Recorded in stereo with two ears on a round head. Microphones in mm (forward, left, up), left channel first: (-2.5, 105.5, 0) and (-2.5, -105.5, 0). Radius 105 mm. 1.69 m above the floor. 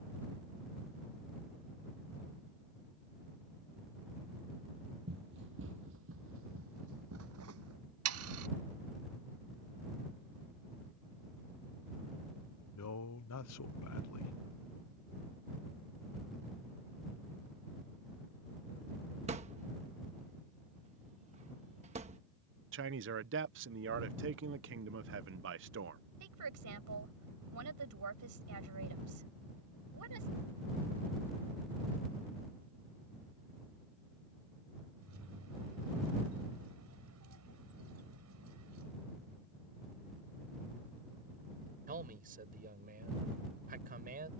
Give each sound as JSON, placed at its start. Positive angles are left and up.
{"t": 5.1, "sound": "running footsteps", "side_deg": -50}
{"t": 8.1, "sound": "sawing", "side_deg": -70}
{"t": 12.8, "sound": "a man speaking", "side_deg": 75}
{"t": 19.3, "sound": "a thud", "side_deg": -30}
{"t": 22.7, "sound": "a man speaking", "side_deg": -55}
{"t": 26.2, "sound": "a woman speaking", "side_deg": -85}
{"t": 35.0, "sound": "keys jangling", "side_deg": -80}
{"t": 41.9, "sound": "a man speaking", "side_deg": -40}